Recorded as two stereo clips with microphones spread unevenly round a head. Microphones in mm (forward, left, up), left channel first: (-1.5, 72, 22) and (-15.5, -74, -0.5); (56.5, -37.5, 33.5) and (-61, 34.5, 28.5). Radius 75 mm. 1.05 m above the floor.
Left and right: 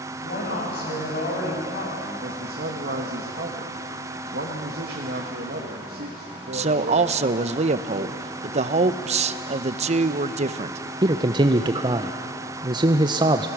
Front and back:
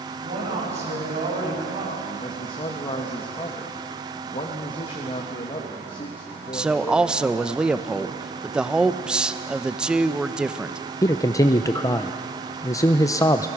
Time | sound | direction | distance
0.2 | a woman speaking | 105° left | 7.5 m
2.2 | a man speaking | 85° right | 1.5 m
6.5 | a man speaking | 130° right | 0.7 m
11.0 | a man speaking | 85° right | 0.6 m